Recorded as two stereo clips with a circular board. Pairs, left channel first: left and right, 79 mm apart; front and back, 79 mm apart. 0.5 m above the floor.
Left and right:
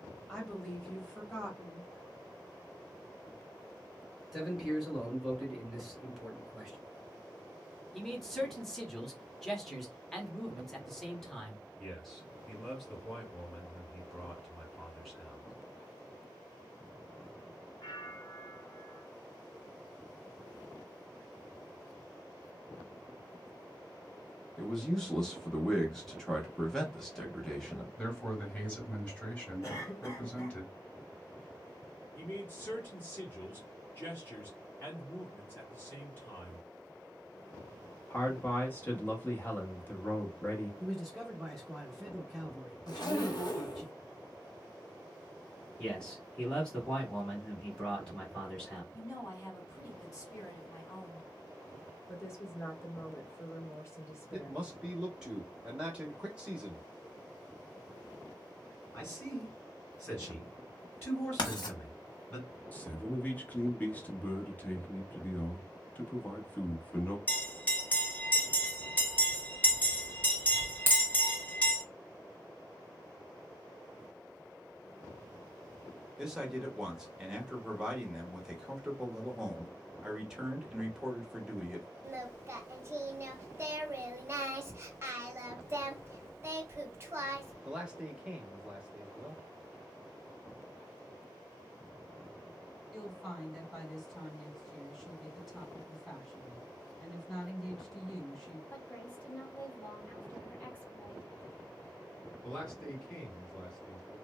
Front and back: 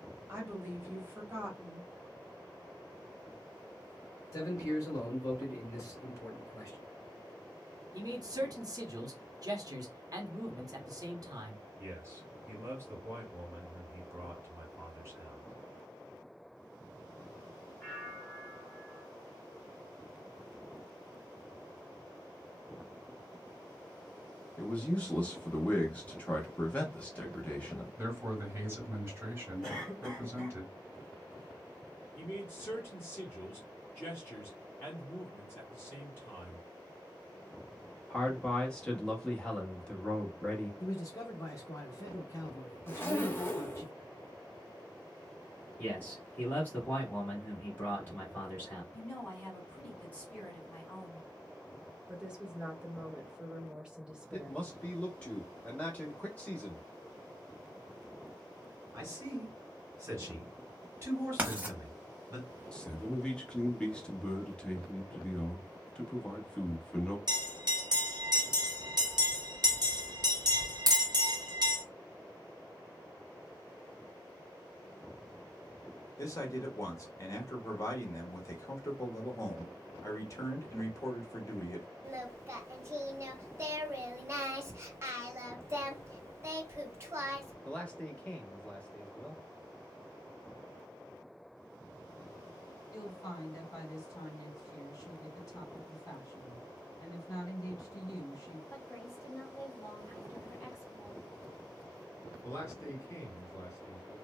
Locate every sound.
0.3 s a woman speaking: 160° left, 1.3 m
4.3 s a man speaking: 5° right, 1.6 m
7.9 s a man speaking: 175° left, 0.9 m
11.8 s a man speaking: 175° left, 1.5 m
17.8 s a bell: 75° left, 1.1 m
24.6 s a man speaking: 15° left, 0.6 m
28.0 s a man speaking: 150° left, 1.4 m
29.6 s a cough: 75° left, 1.7 m
32.1 s a man speaking: 45° left, 1.6 m
38.1 s a man speaking: 65° left, 0.8 m
40.8 s a man speaking: 10° right, 0.8 m
42.9 s a zipper: 60° left, 0.8 m
45.8 s a man speaking: 25° left, 1.1 m
48.9 s a woman speaking: 65° left, 1.6 m
52.1 s a woman speaking: 110° left, 1.0 m
54.3 s a man speaking: 40° right, 0.8 m
58.9 s a man speaking: 140° left, 1.3 m
61.4 s writing: 110° left, 0.7 m
62.7 s a man speaking: 60° left, 0.7 m
67.3 s a bell: 155° left, 0.8 m
70.9 s a dropped coin: 150° right, 0.5 m
76.2 s a man speaking: 15° right, 0.9 m
82.0 s singing: 135° right, 0.7 m
87.7 s a man speaking: 40° right, 0.7 m
92.9 s a woman speaking: straight ahead, 1.5 m
98.7 s a woman speaking: 30° left, 1.4 m
102.4 s a man speaking: 15° left, 1.7 m